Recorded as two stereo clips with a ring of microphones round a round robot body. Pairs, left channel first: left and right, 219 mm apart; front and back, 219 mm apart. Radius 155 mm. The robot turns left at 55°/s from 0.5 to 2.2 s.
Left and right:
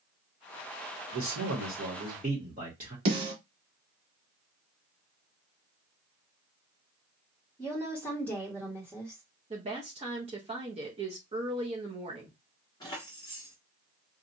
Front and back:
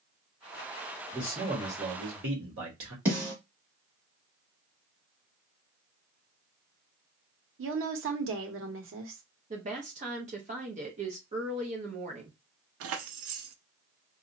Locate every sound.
1.1 s a man speaking: 90° right, 1.3 m; by 3.0 s 150° right, 1.3 m
3.0 s a snare drum: 95° right, 1.4 m
7.6 s a woman speaking: 175° left, 1.1 m
9.5 s a woman speaking: 140° right, 0.7 m
12.8 s keys jangling: 165° left, 0.6 m